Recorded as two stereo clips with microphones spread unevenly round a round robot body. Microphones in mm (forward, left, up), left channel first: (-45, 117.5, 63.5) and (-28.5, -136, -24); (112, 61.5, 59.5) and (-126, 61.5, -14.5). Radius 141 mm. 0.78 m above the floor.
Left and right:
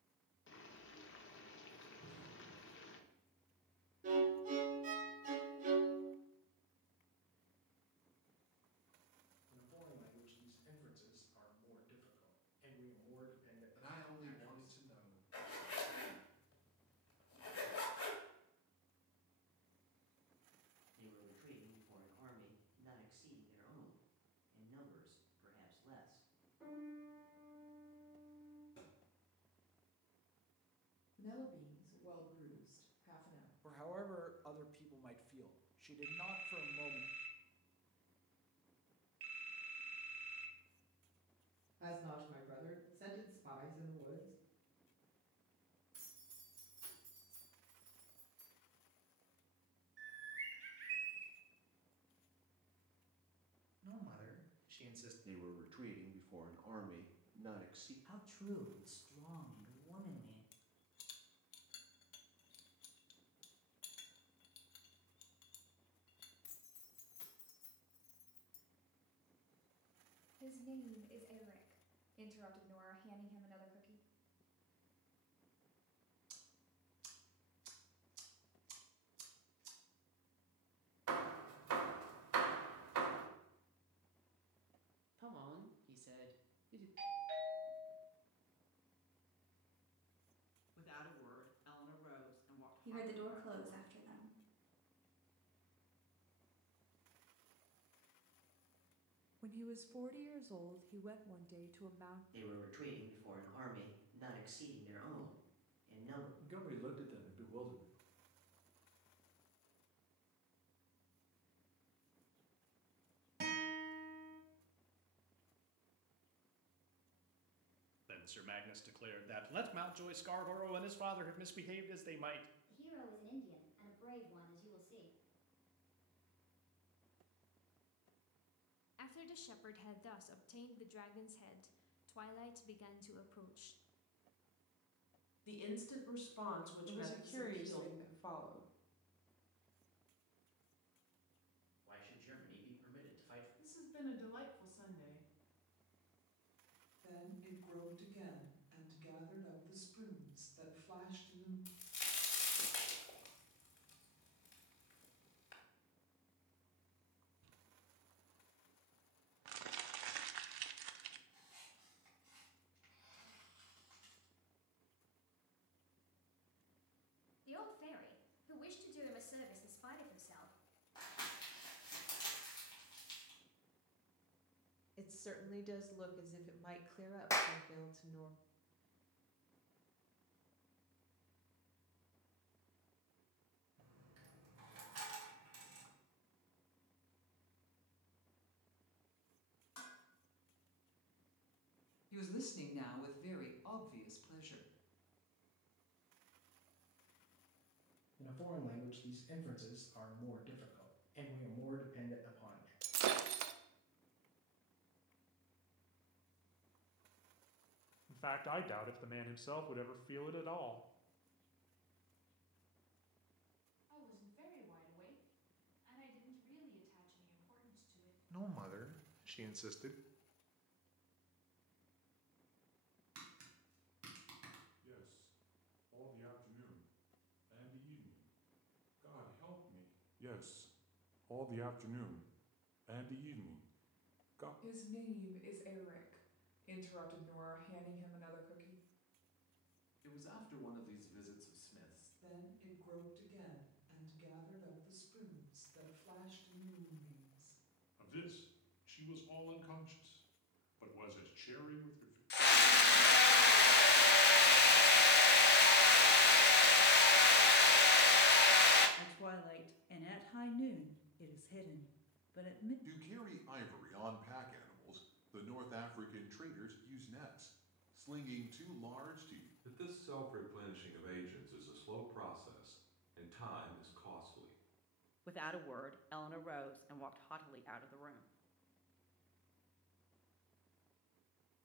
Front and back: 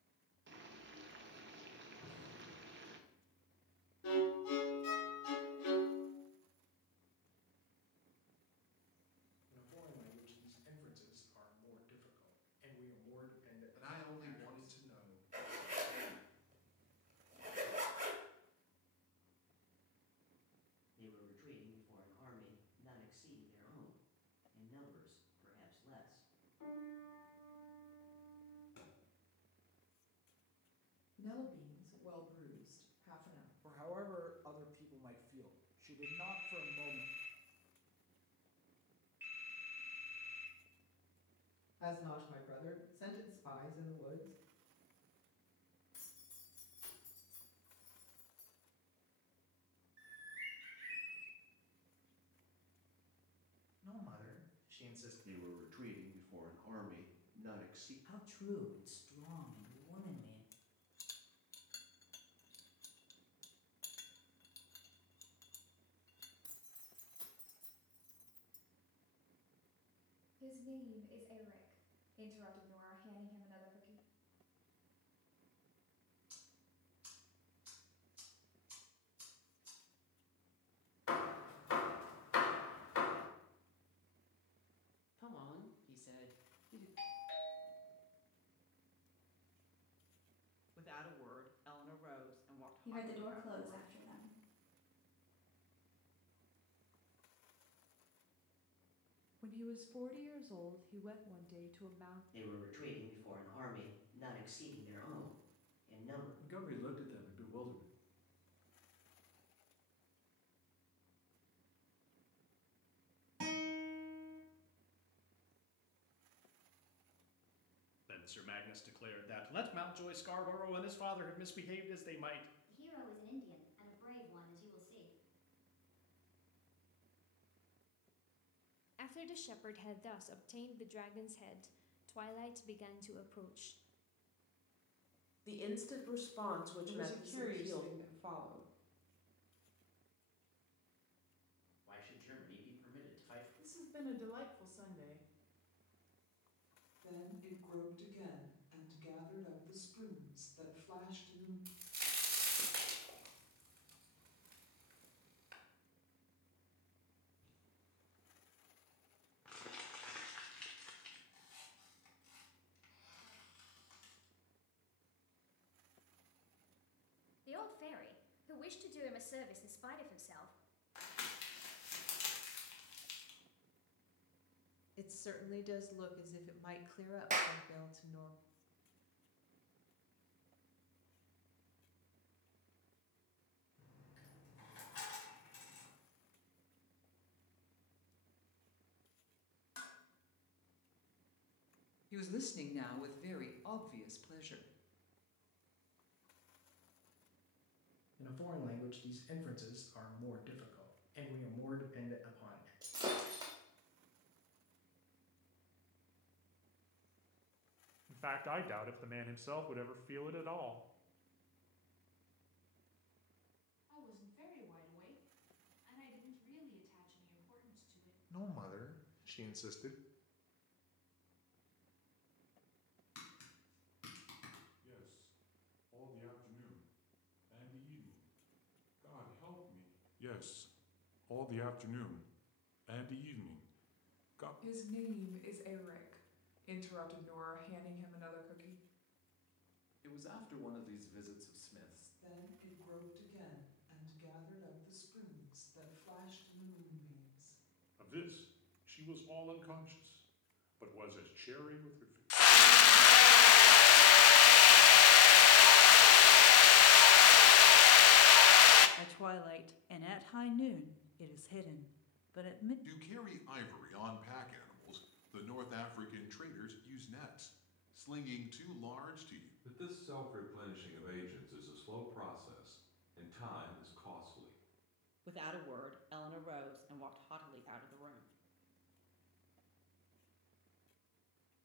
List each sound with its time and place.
0.5 s boiling: 130° left, 0.7 m
2.0 s an explosion: 35° right, 3.5 m
4.0 s a violin: 35° right, 0.8 m
9.5 s a man speaking: 20° left, 2.5 m
13.7 s a man speaking: 10° left, 1.6 m
15.3 s a zipper: 130° left, 1.7 m
21.0 s a man speaking: 80° right, 1.6 m
26.6 s a piano: 5° right, 2.5 m
28.8 s a thud: 20° left, 3 m
31.2 s a woman speaking: 25° left, 1.4 m
33.6 s a man speaking: 145° right, 0.8 m
36.0 s a phone ringing: 105° right, 1.1 m
41.8 s a woman speaking: 40° right, 2 m
45.9 s keys jangling: 35° right, 3.5 m
50.0 s a bird: 125° right, 1.7 m
53.8 s a man speaking: 115° right, 1.5 m
55.2 s a man speaking: 140° right, 0.9 m
58.0 s a man speaking: 30° right, 1.1 m
60.5 s a rattle: 90° left, 0.7 m
66.4 s keys jangling: 115° left, 1.0 m
70.4 s a woman speaking: 145° right, 1.1 m
76.3 s ticking: 90° right, 1.6 m
81.1 s hammering: 40° right, 1.0 m
85.2 s a woman speaking: 60° right, 0.7 m
87.0 s a doorbell: 35° right, 3.5 m
90.8 s a woman speaking: 105° left, 1.2 m
92.8 s a woman speaking: 80° right, 1.8 m
99.4 s a woman speaking: 125° right, 0.7 m
102.3 s a man speaking: 70° right, 2.5 m
106.4 s a man speaking: 50° right, 1.3 m
113.4 s a guitar: 145° right, 1.3 m
118.1 s a man speaking: 65° right, 0.7 m
122.7 s a woman speaking: 40° left, 2.5 m
129.0 s a woman speaking: 70° left, 0.5 m
135.5 s a woman speaking: 90° left, 1.3 m
136.9 s a woman speaking: 175° right, 1.1 m
141.9 s a man speaking: 25° right, 3.5 m
143.6 s a woman speaking: 115° left, 1.6 m
147.0 s a woman speaking: 40° right, 3.5 m
151.7 s a crack: 145° left, 1.3 m
157.4 s crumpling: 80° right, 0.5 m
161.3 s a squeak: straight ahead, 3 m
167.5 s a man speaking: 50° left, 0.9 m
170.9 s crumpling: 10° left, 1.6 m
175.0 s a woman speaking: 15° right, 0.8 m
177.3 s a clap: 170° right, 0.6 m
183.8 s a dropped coin: 50° right, 1.9 m
189.8 s dishes clattering: 50° left, 1.9 m
192.1 s a woman speaking: 50° left, 1.1 m
198.2 s a man speaking: 20° left, 1.1 m
202.8 s breaking glass: 105° right, 0.6 m
208.1 s a man speaking: 170° right, 0.5 m
213.9 s a woman speaking: 20° right, 3.5 m
218.3 s a man speaking: 95° right, 0.5 m
223.2 s tapping: 40° right, 1.8 m
224.8 s a man speaking: 85° right, 1.3 m
230.2 s a man speaking: 30° right, 0.6 m
234.6 s a woman speaking: 25° left, 1.4 m
240.0 s a man speaking: 45° left, 1.4 m
242.2 s a woman speaking: 30° right, 3 m
248.0 s a man speaking: 105° left, 1.2 m
252.3 s a scream: 30° left, 0.7 m
259.0 s a woman speaking: 30° left, 0.6 m
262.9 s a man speaking: 15° right, 0.8 m
269.6 s a man speaking: 105° right, 1.7 m
275.3 s a woman speaking: 160° right, 0.5 m